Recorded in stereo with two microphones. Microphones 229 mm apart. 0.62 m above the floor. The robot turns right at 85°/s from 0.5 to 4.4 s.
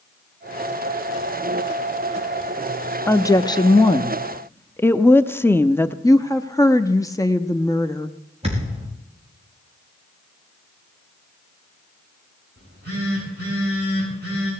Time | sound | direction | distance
3.1 | a woman speaking | 10° left (ahead or behind) | 0.5 m
6.0 | a woman speaking | 15° left (ahead or behind) | 0.6 m
8.4 | a thud | 25° right (ahead or behind) | 4 m
12.6 | a phone buzzing | 45° right (ahead or behind) | 8 m